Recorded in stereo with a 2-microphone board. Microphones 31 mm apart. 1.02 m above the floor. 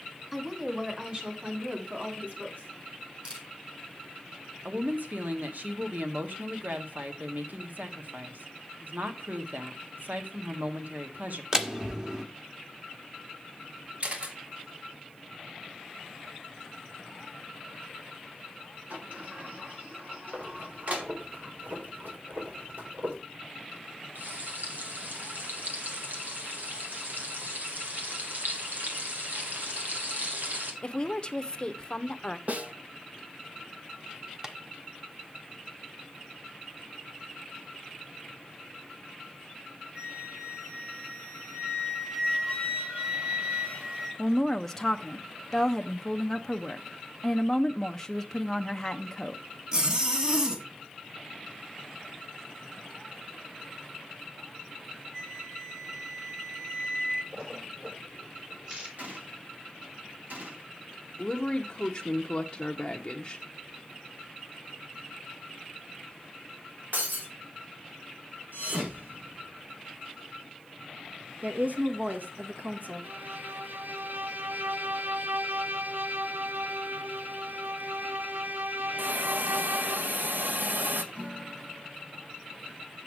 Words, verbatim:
I wonder where I shall find room for all these books. A woman's feeling that she will be emotionally gratified by making the sacrifice does not prove that, aside from her momentary pleasure. If we were to escape from the earth, while Nora was talking, Belle had been folding up her work, and in a moment more she was putting on her hat and coat. Liveried coachman collected our baggage. There is no voice of the council.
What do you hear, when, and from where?
0.3 s a woman speaking: 10° right (ahead or behind), 2.5 m; by 2.7 s 60° right (ahead or behind), 3.5 m
3.2 s a camera shutter: 40° right (ahead or behind), 3.5 m
4.7 s a woman speaking: 70° right (ahead or behind), 1.6 m
11.5 s a door slam: 25° right (ahead or behind), 1.2 m
14.0 s a camera shutter: 45° right (ahead or behind), 2.5 m
18.9 s a sliding door: 60° right (ahead or behind), 2.5 m
20.3 s breathing: 85° right, 3.5 m
24.1 s frying: 70° right (ahead or behind), 1.9 m
30.8 s a woman speaking: 30° left (ahead or behind), 0.8 m
32.5 s a snare drum: 60° right (ahead or behind), 1.0 m
34.4 s tapping: 20° right (ahead or behind), 1.1 m
40.0 s a flute: 60° right (ahead or behind), 5.5 m
44.2 s a woman speaking: 10° left (ahead or behind), 0.6 m
49.7 s a zipper: 25° right (ahead or behind), 1.7 m
55.1 s a flute: 30° right (ahead or behind), 1.8 m
57.3 s a splash: 45° right (ahead or behind), 4.5 m
59.0 s a gunshot: 65° right (ahead or behind), 2.5 m
61.2 s a woman speaking: 20° left (ahead or behind), 0.9 m
66.9 s breaking glass: 85° right, 3.5 m
68.5 s a thud: 80° right, 6.5 m
71.4 s a woman speaking: 65° right (ahead or behind), 1.4 m
73.0 s a violin: 85° right, 0.8 m
79.0 s a hiss: 85° right, 1.1 m
81.1 s a guitar: 55° right (ahead or behind), 5.5 m